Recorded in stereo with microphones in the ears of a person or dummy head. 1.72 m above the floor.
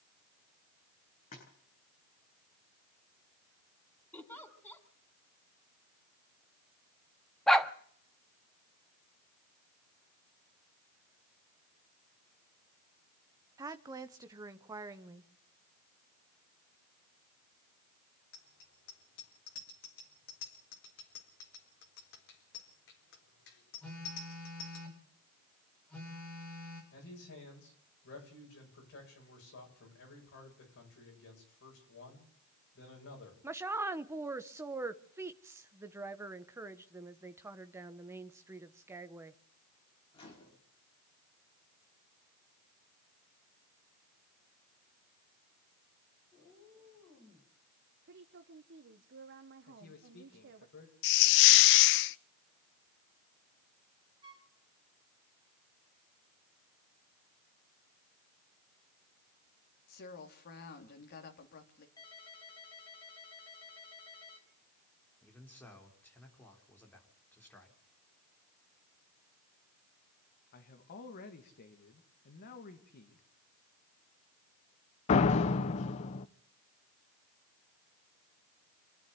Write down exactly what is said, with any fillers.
Pat glanced at her inquiringly. At his hands, refuge and protection were sought from every part of the country against first one, then another. "March on, poor sore feets," the driver encouraged them as they tottered down the main street of Skagway. Ooh, pretty silken seaweeds grew around my home. As he was speaking, a bird... Cyril frowned and got up abruptly. Even so, ten o'clock was about to strike. I have already stated, and now repeat.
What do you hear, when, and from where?
1.3 s a splash: 40° left (ahead or behind), 9 m
4.1 s a giggle: 10° left (ahead or behind), 3 m
7.5 s a dog barking: centre (ahead or behind), 1.3 m
13.6 s a woman speaking: 20° right (ahead or behind), 1.4 m
18.3 s a bicycle bell: 60° left (ahead or behind), 4 m
23.8 s a phone buzzing: 10° left (ahead or behind), 7.5 m
26.9 s a man speaking: 60° left (ahead or behind), 9.5 m
33.4 s a woman speaking: 15° right (ahead or behind), 1.2 m
40.1 s a microwave: 30° left (ahead or behind), 5 m
46.3 s a cat meowing: 10° left (ahead or behind), 6.5 m
48.1 s a woman speaking: 55° right (ahead or behind), 1.5 m
49.7 s a man speaking: 55° left (ahead or behind), 3 m
51.0 s a hiss: 55° left (ahead or behind), 0.5 m
54.2 s a flute: 25° right (ahead or behind), 3 m
59.9 s a woman speaking: 55° left (ahead or behind), 3 m
62.0 s a ringtone: 20° left (ahead or behind), 4 m
65.2 s a man speaking: 10° left (ahead or behind), 4 m
70.5 s a man speaking: 50° left (ahead or behind), 2 m
75.1 s a door slam: 30° left (ahead or behind), 0.7 m